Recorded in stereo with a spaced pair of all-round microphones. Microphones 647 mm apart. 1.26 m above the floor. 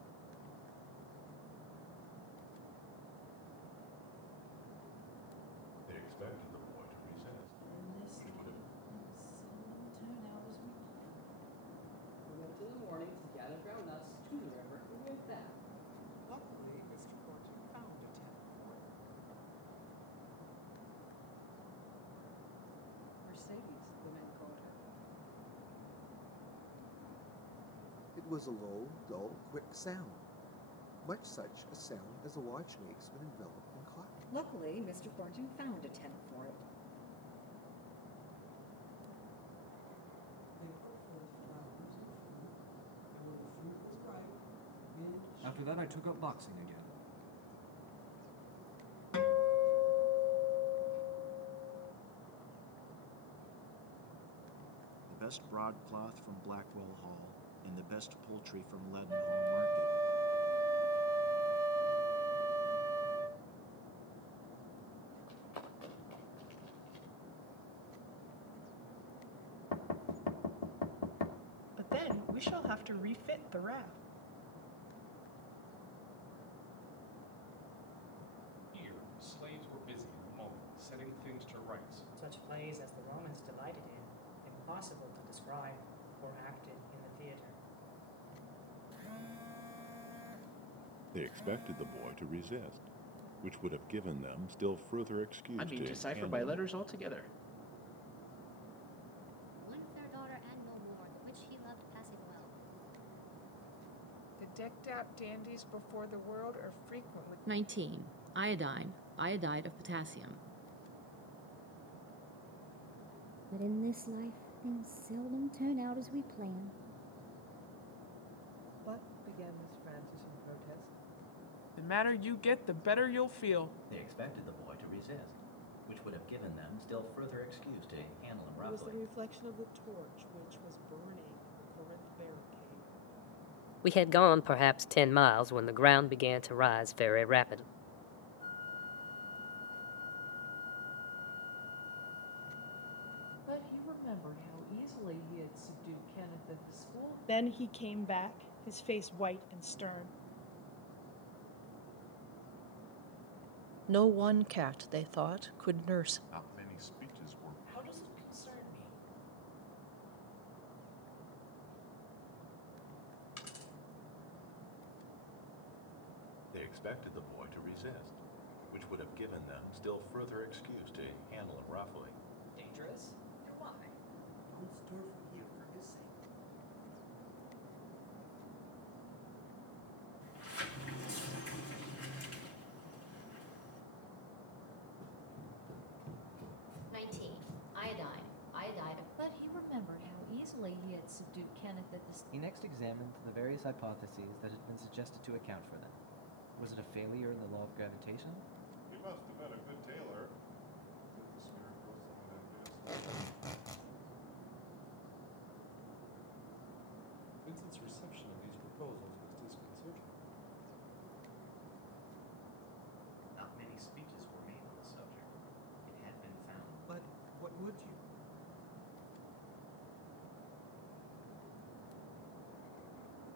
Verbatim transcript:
They expected the war to resist. And this same ten hours we We went to the morning to gather groundnuts to the river and went back. Luckily, Mister Horton found a tent for them. Mercedes, the men called her. It was a low, dull, quick sound, much such a sound as a watch makes when enveloped in cotton. Luckily, Mister Thornton found a tent for it. After that, I took up boxing again. The best broadcloth from Blackwell Hall and the best poultry from Leadenhall Market. But then we shall have to refit the raft. Here, the slaves were busy in the moment, setting things to rights. Such plays as the Romans delighted in, impossible to describe or acted in the theater. They expected the boy to resist, which would have given them still further excuse to... I mean, decipher by letters altogether. One fair daughter and no more, which he loved passing well. The decked-out dandies before the world are frequently... nineteen. Iodine. Iodide of potassium. But in this life, things seldom turn out as we plan. But, began Miss Frances in protest, the madder you get, the better you'll feel. They expected the boy to resist, which would have given them still further excuse to handle him roughly. It was the reflection of the torch which was burning the Corinth barricade. We had gone perhaps ten miles when the ground began to rise very rapidly. But he remembered how easily he had subdued Kenneth at the school. Then he came back, his face white and stern. No one cat, they thought, could nurse. Not many speeches were... How does it concern me? They expected the boy to resist, which would have given them still further excuse to handle him roughly. Dangerous? And why? Don't stir from here for his sake. Iodine. Iodide of... But he remembered how easily he had subdued Kenneth at the... He next examined the various hypotheses that had been suggested to account for them. Was it a failure in the law of gravitation? He must have been a good tailor. Vincent's reception of these proposals was disconcerting. Not many speeches were made on the subject. It had been found. But what would you?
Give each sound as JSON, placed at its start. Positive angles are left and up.
{"t": 5.9, "sound": "a man speaking", "side_deg": 75, "distance_m": 6.5}
{"t": 7.6, "sound": "a woman speaking", "side_deg": 30, "distance_m": 8.5}
{"t": 12.3, "sound": "a man speaking", "side_deg": 15, "distance_m": 4.0}
{"t": 16.3, "sound": "a woman speaking", "side_deg": -50, "distance_m": 2.5}
{"t": 23.2, "sound": "a woman speaking", "side_deg": 35, "distance_m": 2.0}
{"t": 28.2, "sound": "a man speaking", "side_deg": 5, "distance_m": 1.0}
{"t": 34.3, "sound": "a woman speaking", "side_deg": 15, "distance_m": 3.0}
{"t": 40.5, "sound": "a woman speaking", "side_deg": 45, "distance_m": 6.0}
{"t": 45.4, "sound": "a man speaking", "side_deg": -35, "distance_m": 0.9}
{"t": 49.1, "sound": "a guitar", "side_deg": 25, "distance_m": 1.4}
{"t": 55.1, "sound": "a man speaking", "side_deg": -30, "distance_m": 0.7}
{"t": 59.1, "sound": "a flute", "side_deg": -80, "distance_m": 1.1}
{"t": 65.3, "sound": "running footsteps", "side_deg": 65, "distance_m": 5.5}
{"t": 69.7, "sound": "knocking", "side_deg": 70, "distance_m": 2.0}
{"t": 71.8, "sound": "a woman speaking", "side_deg": -50, "distance_m": 1.4}
{"t": 78.7, "sound": "a man speaking", "side_deg": 55, "distance_m": 5.5}
{"t": 82.2, "sound": "a man speaking", "side_deg": -15, "distance_m": 5.5}
{"t": 88.9, "sound": "a phone buzzing", "side_deg": -10, "distance_m": 3.5}
{"t": 91.1, "sound": "a man speaking", "side_deg": -15, "distance_m": 0.6}
{"t": 95.6, "sound": "a man speaking", "side_deg": 0, "distance_m": 1.3}
{"t": 99.6, "sound": "a woman speaking", "side_deg": -35, "distance_m": 1.8}
{"t": 104.4, "sound": "a woman speaking", "side_deg": 55, "distance_m": 1.0}
{"t": 107.5, "sound": "a woman speaking", "side_deg": -20, "distance_m": 0.5}
{"t": 113.5, "sound": "a woman speaking", "side_deg": -15, "distance_m": 0.7}
{"t": 118.8, "sound": "a man speaking", "side_deg": -70, "distance_m": 1.1}
{"t": 121.8, "sound": "a woman speaking", "side_deg": 40, "distance_m": 0.5}
{"t": 123.9, "sound": "a man speaking", "side_deg": 60, "distance_m": 2.5}
{"t": 128.6, "sound": "a woman speaking", "side_deg": -10, "distance_m": 1.3}
{"t": 133.8, "sound": "a man speaking", "side_deg": 80, "distance_m": 0.5}
{"t": 138.4, "sound": "a flute", "side_deg": 30, "distance_m": 1.7}
{"t": 143.5, "sound": "a woman speaking", "side_deg": 75, "distance_m": 1.7}
{"t": 147.3, "sound": "a woman speaking", "side_deg": 10, "distance_m": 0.8}
{"t": 153.9, "sound": "a woman speaking", "side_deg": -65, "distance_m": 0.5}
{"t": 156.3, "sound": "a man speaking", "side_deg": 40, "distance_m": 1.7}
{"t": 157.7, "sound": "a man speaking", "side_deg": 75, "distance_m": 6.5}
{"t": 163.4, "sound": "a dropped coin", "side_deg": 65, "distance_m": 4.5}
{"t": 166.5, "sound": "a man speaking", "side_deg": 85, "distance_m": 2.5}
{"t": 172.6, "sound": "a man speaking", "side_deg": 85, "distance_m": 4.0}
{"t": 174.5, "sound": "a man speaking", "side_deg": -20, "distance_m": 7.0}
{"t": 180.2, "sound": "a sliding door", "side_deg": 20, "distance_m": 3.0}
{"t": 185.0, "sound": "running footsteps", "side_deg": -5, "distance_m": 7.0}
{"t": 186.9, "sound": "a woman speaking", "side_deg": 55, "distance_m": 5.0}
{"t": 189.2, "sound": "a woman speaking", "side_deg": -50, "distance_m": 1.2}
{"t": 192.3, "sound": "a man speaking", "side_deg": -45, "distance_m": 0.8}
{"t": 198.9, "sound": "a man speaking", "side_deg": -5, "distance_m": 6.5}
{"t": 202.7, "sound": "tape being pulled", "side_deg": 5, "distance_m": 3.0}
{"t": 207.4, "sound": "a man speaking", "side_deg": 10, "distance_m": 5.5}
{"t": 213.3, "sound": "a man speaking", "side_deg": 15, "distance_m": 8.5}
{"t": 216.9, "sound": "a man speaking", "side_deg": -25, "distance_m": 2.0}